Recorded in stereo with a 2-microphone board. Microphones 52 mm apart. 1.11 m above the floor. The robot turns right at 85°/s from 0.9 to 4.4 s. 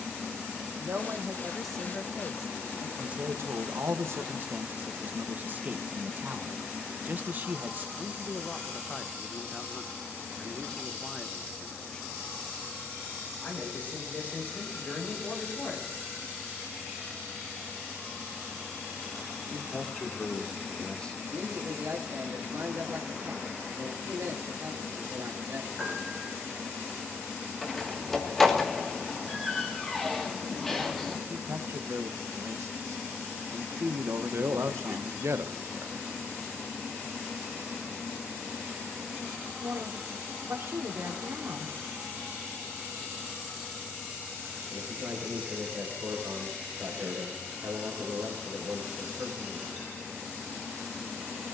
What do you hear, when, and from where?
0.8 s a woman speaking: 65° right, 0.9 m; by 2.9 s 105° left, 0.9 m
3.0 s a man speaking: 160° right, 1.0 m; by 7.8 s 40° right, 1.0 m
8.0 s a man speaking: 15° left (ahead or behind), 0.9 m
13.4 s a man speaking: 30° left (ahead or behind), 6.5 m
19.5 s a man speaking: 15° left (ahead or behind), 2.5 m
21.3 s a man speaking: 60° right (ahead or behind), 2 m
25.8 s a piano: 5° left (ahead or behind), 8 m
27.6 s a door slam: 5° left (ahead or behind), 1.9 m
31.3 s a man speaking: 65° right (ahead or behind), 1.0 m
34.3 s a man speaking: 65° right (ahead or behind), 0.5 m
39.6 s a woman speaking: 85° right, 3.5 m
44.7 s a man speaking: 50° right (ahead or behind), 4.5 m